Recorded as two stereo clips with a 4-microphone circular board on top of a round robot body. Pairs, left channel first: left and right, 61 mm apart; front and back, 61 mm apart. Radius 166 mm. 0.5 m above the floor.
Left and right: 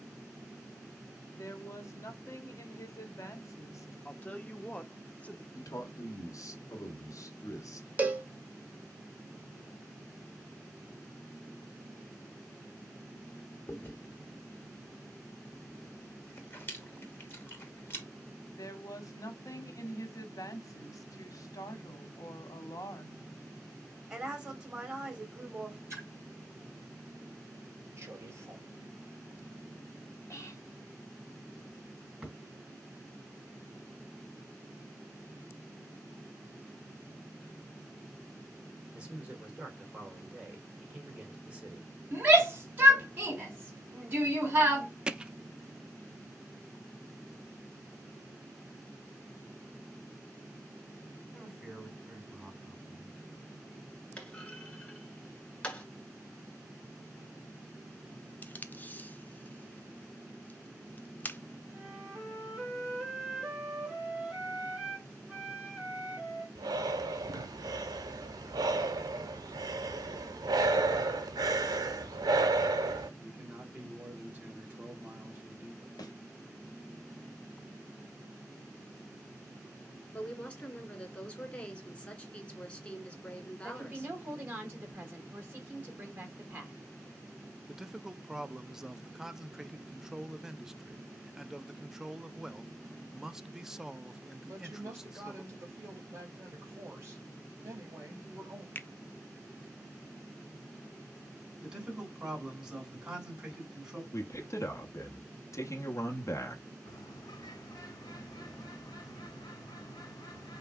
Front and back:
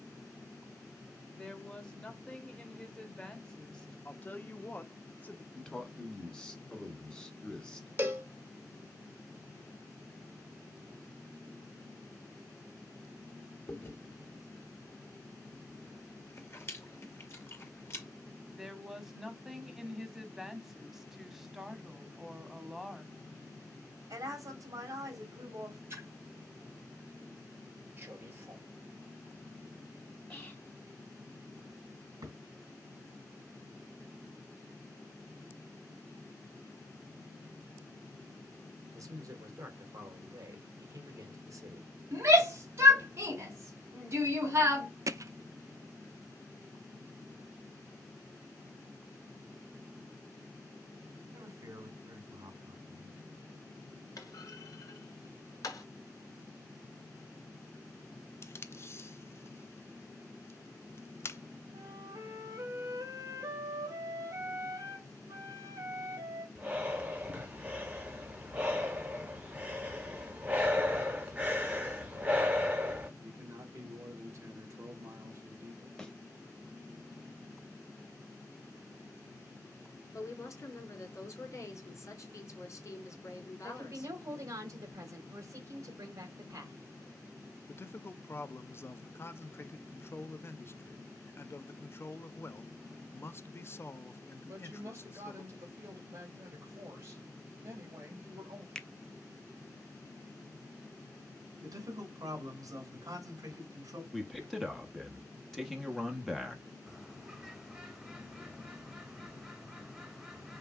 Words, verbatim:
There was nothing in his advances. I'll tell you what, Timothy taught me use of a loose wrist. There was nothing in his advances to startle or alarm. And as unto mine eyes it grew more joyful. As soon as it was dark the following day, he came again to the city. Mister Penis, do you have... But we must remember that those were days when such feats were esteemed as brave and valorous. There could be no holding on to the present, nor seeking to bring back the past. The difficult problems of the concentrated control of industry and of the control of wealth must be solved in the but interests of... But you must have got into the field of magnetic force. Anyway, you were old. The difficult problems of the concentrated control... We picked it up and taking a run back.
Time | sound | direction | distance
1.3 | a woman speaking | 70° left | 1.8 m
4.0 | a woman speaking | 40° left | 1.0 m
5.5 | a man speaking | 75° left | 2 m
8.0 | a cowbell | 145° right | 1.4 m
13.7 | chewing | 40° left | 2.5 m
18.5 | a woman speaking | 95° left | 1.5 m
24.1 | a woman speaking | 165° right | 2.5 m
25.9 | a splash | 135° right | 3 m
28.0 | a man speaking | 130° right | 2.5 m
30.3 | whispering | 65° left | 2 m
32.2 | a thud | 165° right | 2.5 m
39.0 | a man speaking | 160° right | 2.5 m
42.1 | a shout | 145° right | 3 m
45.1 | hammering | 165° right | 0.5 m
51.3 | a man speaking | 175° right | 2 m
54.2 | a clunk | 20° left | 1.8 m
58.4 | tape being pulled | 35° left | 0.9 m
61.7 | a flute | 160° right | 2.5 m
66.5 | breathing | 110° right | 0.5 m
73.2 | a man speaking | 150° right | 2.5 m
76.0 | a thud | 80° left | 0.8 m
80.1 | a woman speaking | 25° left | 2.5 m
83.6 | a woman speaking | 150° right | 3 m
87.7 | a man speaking | 10° right | 0.8 m
94.4 | a woman speaking | 130° right | 3 m
98.8 | a finger snap | 65° left | 0.7 m
101.6 | a man speaking | 165° right | 3 m
104.1 | a man speaking | 85° left | 1.0 m
106.9 | a bird | 95° left | 1.2 m